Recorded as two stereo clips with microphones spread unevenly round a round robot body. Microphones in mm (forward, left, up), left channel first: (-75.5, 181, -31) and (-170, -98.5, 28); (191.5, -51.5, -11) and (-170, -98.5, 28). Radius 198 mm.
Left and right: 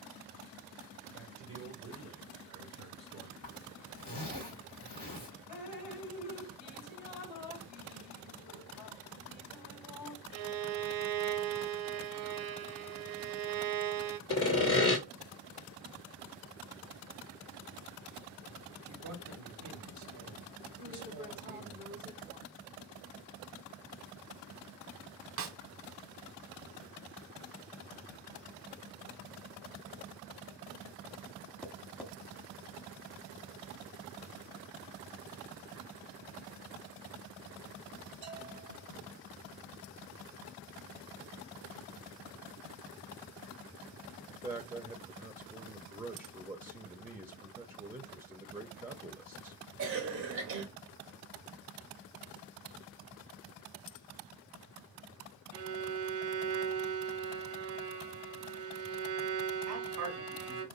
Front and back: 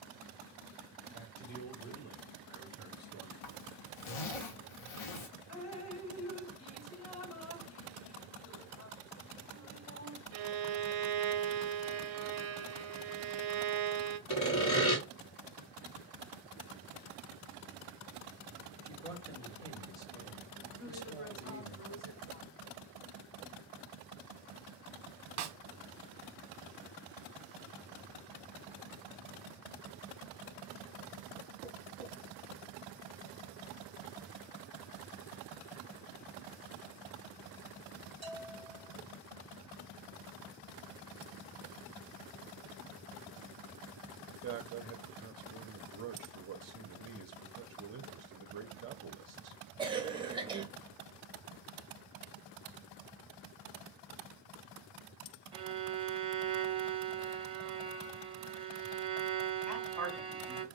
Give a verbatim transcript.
Back to the old Ridley, where it turns twenty. In fact, I had perhaps more than a grudge for what seemed to me as perpetual interest in the great capitalists. At Arden,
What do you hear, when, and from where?
1.1 s a man speaking: 45° right, 2 m
3.4 s a zipper: 15° left, 0.8 m
5.5 s dripping: 65° left, 1.1 m
10.3 s a violin: 120° right, 0.6 m
14.3 s sawing: 40° left, 1.2 m
18.8 s a man speaking: 70° right, 1.9 m
20.8 s a woman speaking: 30° right, 1.5 m
25.4 s a snare drum: 135° right, 0.6 m
31.6 s tapping: 155° left, 0.7 m
38.2 s a bell: 85° right, 3 m
44.3 s a man speaking: 155° left, 0.6 m
49.8 s a cough: 95° right, 0.7 m
55.5 s a violin: 100° right, 0.8 m
59.6 s a man speaking: 80° right, 3 m